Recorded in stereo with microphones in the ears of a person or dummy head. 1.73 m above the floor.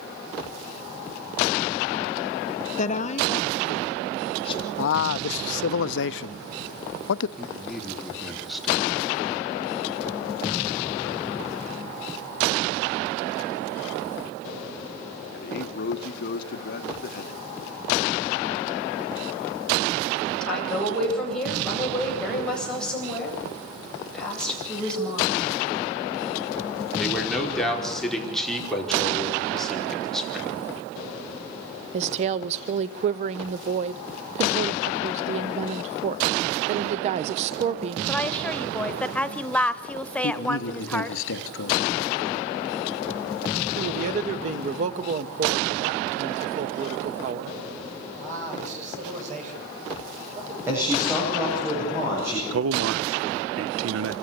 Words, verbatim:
Said I? Ah, this is civilization. What did we need with Majesty? And Abe Rosie goes to grab the head. I go away from here, run away, bury myself somewhere. Past who is mine. They were no doubt sitting cheek by Joel received in this room. His tail was fully quivering in the void, converted towards the envenomed corpse, but in the guise of scorpion. But I assure you, boys, that as he laughs, he will say at once in his heart, the editor being revocable and poor and full political power. Ah, this is civilization. As she stalked off toward the pond, she told Mark, eighteen and a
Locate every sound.
2.8 s a woman speaking: 45° left (ahead or behind), 1.6 m; by 4.7 s 30° left (ahead or behind), 4 m
4.8 s a man speaking: 75° left (ahead or behind), 0.6 m
7.4 s a man speaking: centre (ahead or behind), 3.5 m
15.3 s a man speaking: 60° left (ahead or behind), 1.3 m
20.3 s a woman speaking: 5° left (ahead or behind), 9 m
27.0 s a man speaking: centre (ahead or behind), 5 m
31.9 s a woman speaking: 40° right (ahead or behind), 0.5 m
38.1 s a woman speaking: 10° left (ahead or behind), 1.0 m
40.2 s a man speaking: 75° left (ahead or behind), 3 m
43.8 s a man speaking: 35° right (ahead or behind), 0.8 m
48.2 s a man speaking: 45° right (ahead or behind), 8 m
50.7 s a man speaking: 15° right (ahead or behind), 9 m
52.5 s a man speaking: 85° right, 0.8 m